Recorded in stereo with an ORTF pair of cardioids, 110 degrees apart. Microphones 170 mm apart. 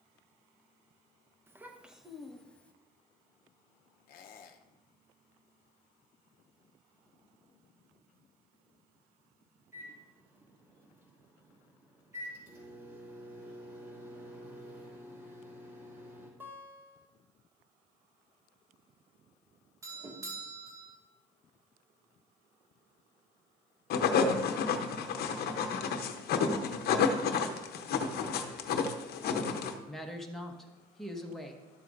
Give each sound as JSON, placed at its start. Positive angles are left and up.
{"t": 1.5, "sound": "a child speaking", "azimuth_deg": -15, "distance_m": 1.0}
{"t": 4.1, "sound": "a squeak", "azimuth_deg": 65, "distance_m": 0.8}
{"t": 9.7, "sound": "a microwave", "azimuth_deg": -15, "distance_m": 3.5}
{"t": 16.4, "sound": "a guitar", "azimuth_deg": -10, "distance_m": 1.3}
{"t": 19.8, "sound": "a doorbell", "azimuth_deg": -20, "distance_m": 1.8}
{"t": 23.9, "sound": "writing", "azimuth_deg": 70, "distance_m": 0.9}
{"t": 29.9, "sound": "a woman speaking", "azimuth_deg": 0, "distance_m": 1.3}